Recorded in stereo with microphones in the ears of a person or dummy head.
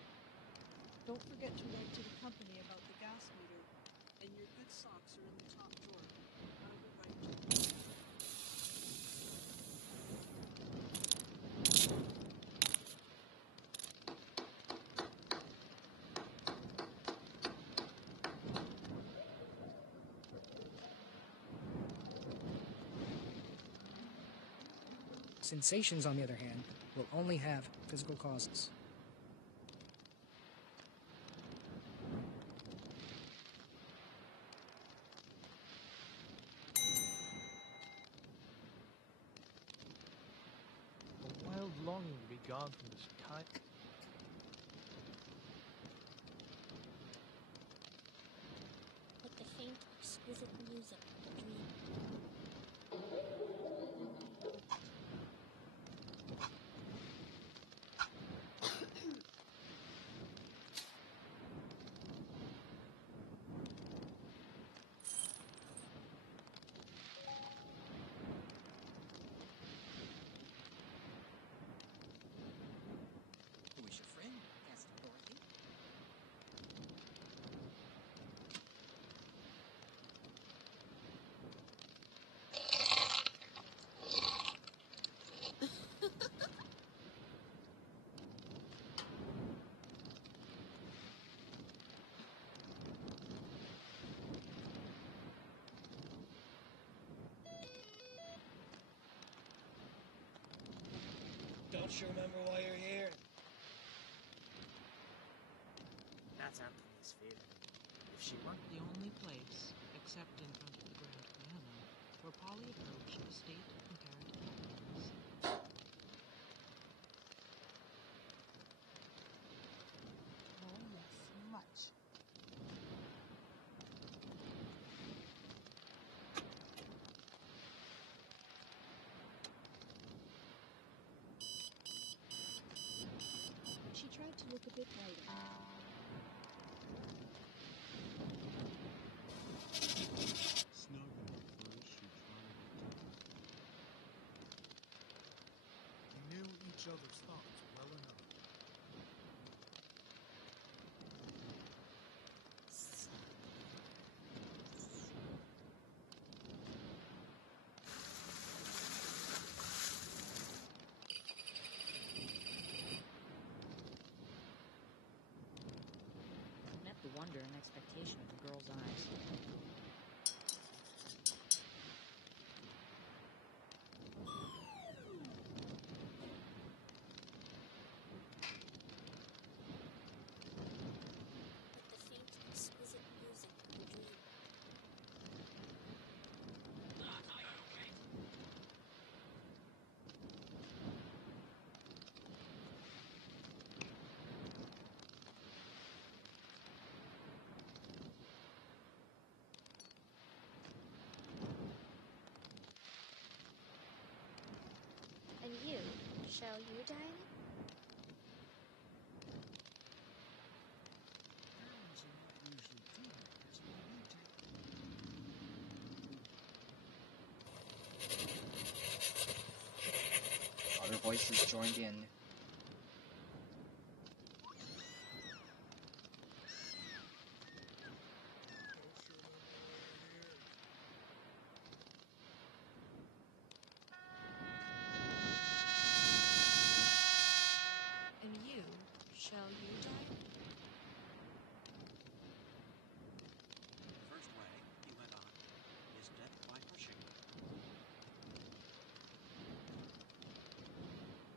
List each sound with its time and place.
1.1 s a woman speaking: 25° left (ahead or behind); by 7.4 s 85° left
7.5 s a hiss: 45° right (ahead or behind)
14.1 s a thud: 5° left (ahead or behind)
19.0 s laughter: 75° left (ahead or behind)
25.4 s a man speaking: 50° left (ahead or behind)
36.8 s a bell: 55° left (ahead or behind)
41.2 s a man speaking: centre (ahead or behind)
43.5 s a pop: 75° left (ahead or behind)
49.2 s a woman speaking: 35° right (ahead or behind)
52.9 s laughter: 30° left (ahead or behind)
54.7 s a whoosh: 55° right (ahead or behind)
58.6 s a cough: 70° left (ahead or behind)
60.7 s crushing: centre (ahead or behind)
65.0 s keys jangling: 45° right (ahead or behind)
67.2 s a ringtone: 70° left (ahead or behind)
73.8 s a man speaking: 65° right (ahead or behind)
78.5 s a microwave: 75° right (ahead or behind)
82.5 s chewing: 5° left (ahead or behind)
85.6 s a giggle: 90° left
89.0 s a snare drum: 75° left (ahead or behind)
92.2 s a snare drum: 65° left (ahead or behind)
97.5 s a doorbell: 10° left (ahead or behind)
101.7 s a man speaking: 45° right (ahead or behind)
106.4 s a man speaking: 75° left (ahead or behind)
108.7 s a woman speaking: 5° left (ahead or behind)
115.4 s a gunshot: 10° right (ahead or behind)
120.6 s a woman speaking: 20° left (ahead or behind)
126.4 s a pop: 45° right (ahead or behind)
131.4 s an alarm clock: 45° right (ahead or behind)
133.9 s a woman speaking: 40° right (ahead or behind)
135.3 s a piano: 20° left (ahead or behind)
139.3 s writing: 60° left (ahead or behind)
140.7 s a man speaking: 40° left (ahead or behind)
146.1 s a man speaking: 60° left (ahead or behind)
152.7 s whispering: 65° right (ahead or behind)
157.8 s breathing: 70° left (ahead or behind)
161.0 s a dropped coin: 5° right (ahead or behind)
166.7 s a man speaking: 10° left (ahead or behind)
170.3 s dishes clattering: 55° left (ahead or behind)
174.3 s crushing: 30° left (ahead or behind)
178.4 s a clap: 40° left (ahead or behind)
181.8 s a woman speaking: 70° left (ahead or behind)
187.0 s whispering: 15° right (ahead or behind)
193.8 s a clap: 45° left (ahead or behind)
199.8 s a clink: 55° left (ahead or behind)
205.4 s a woman speaking: 10° right (ahead or behind)
211.6 s a man speaking: 80° left
214.4 s snoring: 35° left (ahead or behind)
217.5 s writing: 40° left (ahead or behind)
220.8 s a man speaking: 15° right (ahead or behind)
224.4 s a baby crying: 85° left
228.8 s a man speaking: 75° left (ahead or behind)
233.9 s a trumpet: 65° right (ahead or behind)
238.2 s a woman speaking: 80° left
244.0 s a man speaking: 70° right (ahead or behind)